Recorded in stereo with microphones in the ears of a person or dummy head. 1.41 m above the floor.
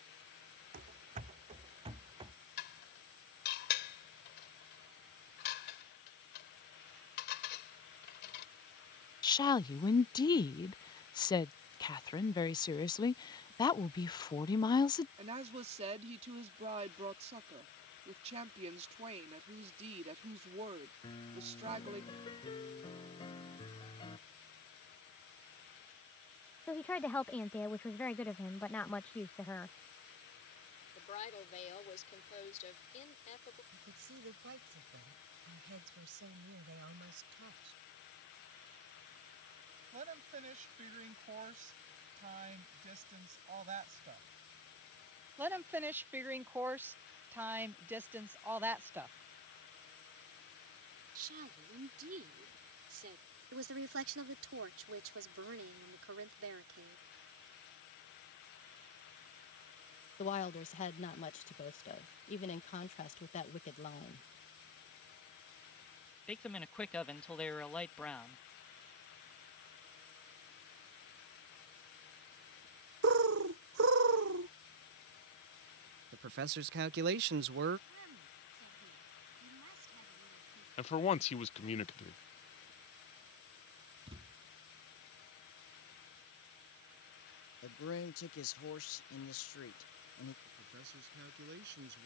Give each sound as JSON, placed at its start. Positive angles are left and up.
{"t": 0.7, "sound": "running footsteps", "side_deg": -45}
{"t": 2.6, "sound": "dishes clattering", "side_deg": 60}
{"t": 9.2, "sound": "a woman speaking", "side_deg": 25}
{"t": 15.2, "sound": "a woman speaking", "side_deg": -40}
{"t": 21.0, "sound": "a piano", "side_deg": 30}
{"t": 26.7, "sound": "a woman speaking", "side_deg": 10}
{"t": 30.9, "sound": "a woman speaking", "side_deg": 40}
{"t": 33.7, "sound": "a woman speaking", "side_deg": -65}
{"t": 39.9, "sound": "a woman speaking", "side_deg": -40}
{"t": 45.4, "sound": "a woman speaking", "side_deg": -15}
{"t": 51.1, "sound": "a woman speaking", "side_deg": -50}
{"t": 53.5, "sound": "a woman speaking", "side_deg": -85}
{"t": 60.2, "sound": "a woman speaking", "side_deg": 40}
{"t": 66.3, "sound": "a man speaking", "side_deg": 5}
{"t": 73.0, "sound": "a bird", "side_deg": -70}
{"t": 76.1, "sound": "a man speaking", "side_deg": -65}
{"t": 77.9, "sound": "a woman speaking", "side_deg": -85}
{"t": 80.8, "sound": "a man speaking", "side_deg": 40}
{"t": 84.1, "sound": "a thud", "side_deg": -25}
{"t": 87.6, "sound": "a man speaking", "side_deg": 85}
{"t": 90.5, "sound": "a man speaking", "side_deg": -65}